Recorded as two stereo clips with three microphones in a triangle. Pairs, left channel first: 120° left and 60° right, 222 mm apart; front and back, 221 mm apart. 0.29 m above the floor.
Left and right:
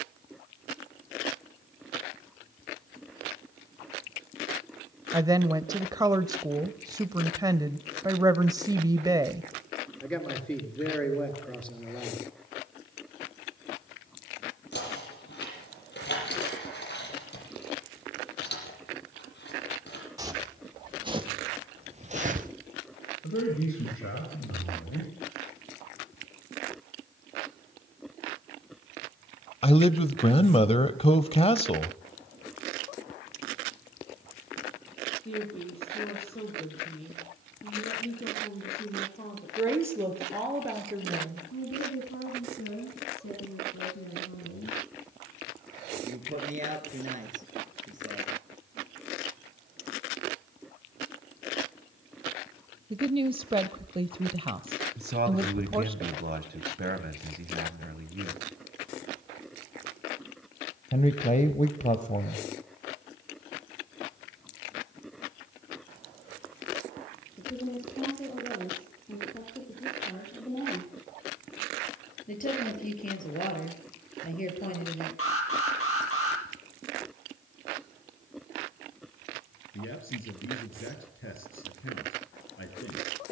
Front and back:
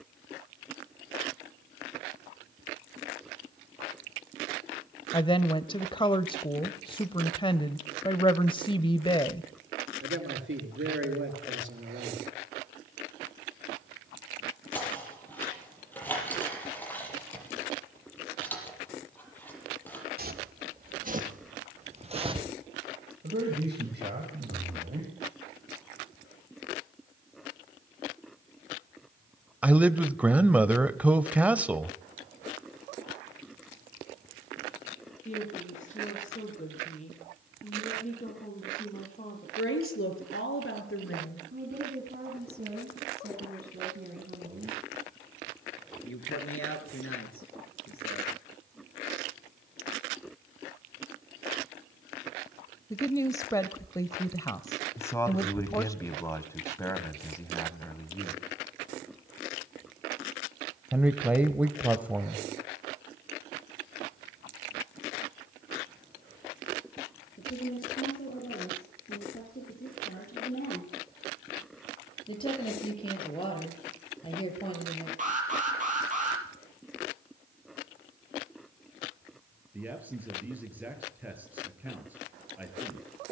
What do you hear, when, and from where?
5.1 s a woman speaking: 15° right, 1.0 m
10.0 s a man speaking: 155° right, 5 m
14.7 s knocking: 80° left, 7.5 m
20.2 s footsteps: 135° right, 3.5 m; by 22.5 s 110° right, 1.6 m
23.2 s a man speaking: 135° left, 8.5 m
29.6 s a man speaking: 105° left, 1.0 m
35.2 s a woman speaking: 60° left, 8.5 m
39.6 s a woman speaking: 20° left, 5.5 m
41.5 s a woman speaking: 135° left, 9 m
46.0 s a man speaking: 5° right, 3.5 m
52.9 s a woman speaking: 50° right, 0.9 m
55.0 s a man speaking: 70° right, 1.7 m
60.9 s a man speaking: 100° left, 1.3 m
67.4 s a woman speaking: 50° left, 7.5 m
72.3 s a woman speaking: 70° left, 7 m
75.2 s an alarm: 125° left, 8 m
79.7 s a man speaking: 100° left, 5 m